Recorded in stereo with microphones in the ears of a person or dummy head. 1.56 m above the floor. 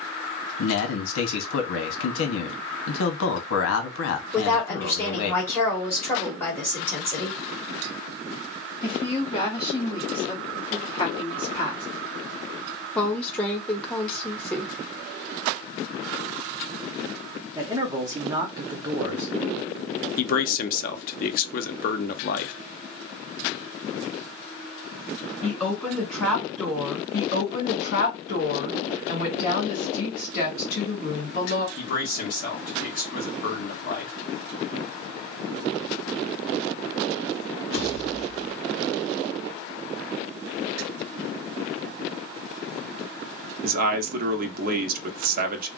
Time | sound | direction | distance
0.6 | a man speaking | 75° left (ahead or behind) | 0.9 m
4.3 | a woman speaking | 5° left (ahead or behind) | 1.9 m
8.8 | a woman speaking | 15° left (ahead or behind) | 1.2 m
12.9 | a woman speaking | 15° left (ahead or behind) | 0.9 m
17.6 | a man speaking | 30° right (ahead or behind) | 0.8 m
20.2 | a man speaking | 55° left (ahead or behind) | 0.5 m
25.4 | a woman speaking | 5° right (ahead or behind) | 2 m
27.1 | a woman speaking | 35° left (ahead or behind) | 2 m
31.8 | a man speaking | 40° left (ahead or behind) | 1.6 m
37.7 | a pop | 35° left (ahead or behind) | 2 m
43.6 | a man speaking | 45° right (ahead or behind) | 0.8 m